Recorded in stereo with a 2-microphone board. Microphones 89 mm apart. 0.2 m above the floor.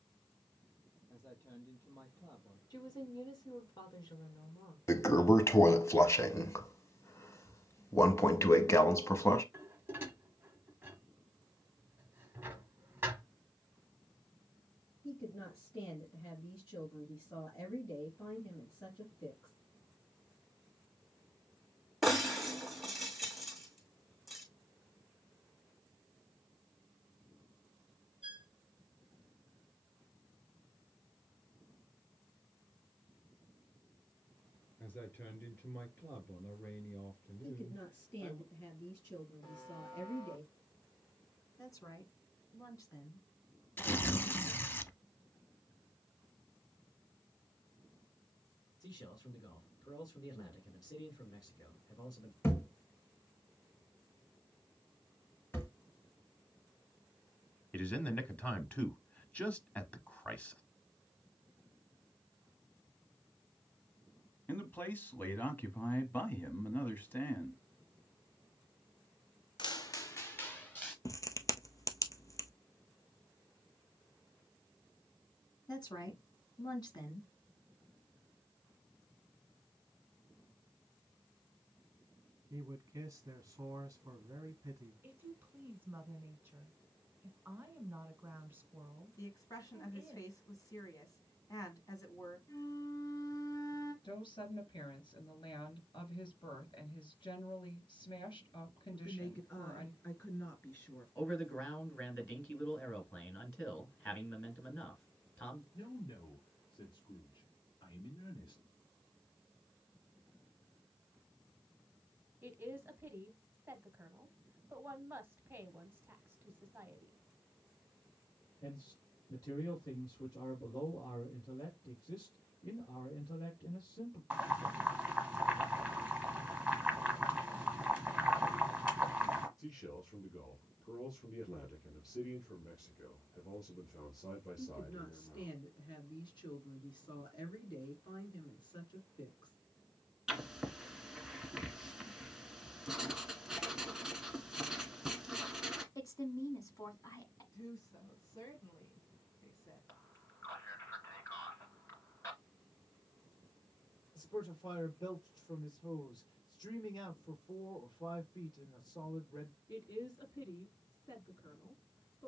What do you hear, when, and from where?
1.1 s a man speaking: 30° left (ahead or behind), 4.5 m
2.7 s a woman speaking: 50° left (ahead or behind), 2.0 m
4.9 s a toilet flushing: 35° left (ahead or behind), 0.6 m
9.5 s dishes clattering: 25° right (ahead or behind), 1.0 m
15.0 s a woman speaking: 40° left (ahead or behind), 4 m
22.0 s breaking glass: centre (ahead or behind), 2 m
28.2 s a violin: 70° right (ahead or behind), 0.6 m
34.8 s a man speaking: 25° left (ahead or behind), 4 m
37.4 s a woman speaking: 35° left (ahead or behind), 4 m
39.4 s a buzzer: 55° left (ahead or behind), 4.5 m
41.6 s a woman speaking: 40° left (ahead or behind), 2 m
43.8 s tearing paper: 25° left (ahead or behind), 0.5 m
48.8 s a man speaking: 45° left (ahead or behind), 3 m
52.4 s a thud: 25° left (ahead or behind), 1.4 m
57.7 s a man speaking: 15° left (ahead or behind), 1.0 m
64.5 s a man speaking: 20° left (ahead or behind), 1.1 m
69.6 s footsteps: 60° left (ahead or behind), 0.5 m; by 71.0 s 15° left (ahead or behind), 1.3 m
71.0 s a crack: 40° left (ahead or behind), 0.7 m
75.7 s a woman speaking: 50° left (ahead or behind), 2.0 m
82.5 s a man speaking: 40° right (ahead or behind), 1.7 m
85.0 s a woman speaking: 25° right (ahead or behind), 1.9 m
89.2 s a woman speaking: 40° left (ahead or behind), 1.9 m
92.5 s a flute: 40° left (ahead or behind), 1.3 m
94.0 s a woman speaking: 65° left (ahead or behind), 3 m
98.9 s a woman speaking: 30° left (ahead or behind), 3.5 m
101.2 s a man speaking: 30° left (ahead or behind), 2.5 m
105.7 s a man speaking: 50° left (ahead or behind), 3 m
112.4 s a woman speaking: 25° right (ahead or behind), 1.2 m
118.6 s a man speaking: 40° left (ahead or behind), 3.5 m
124.3 s boiling: 10° right (ahead or behind), 1.3 m
129.6 s a man speaking: 45° left (ahead or behind), 3 m
134.6 s a woman speaking: 60° left (ahead or behind), 2.5 m
140.3 s writing: 5° right (ahead or behind), 0.9 m
145.9 s a woman speaking: 40° left (ahead or behind), 1.4 m
147.5 s a woman speaking: 40° left (ahead or behind), 1.6 m
149.9 s a man speaking: 30° left (ahead or behind), 2 m
154.2 s a man speaking: 55° left (ahead or behind), 3.5 m
159.7 s a woman speaking: 50° left (ahead or behind), 2.5 m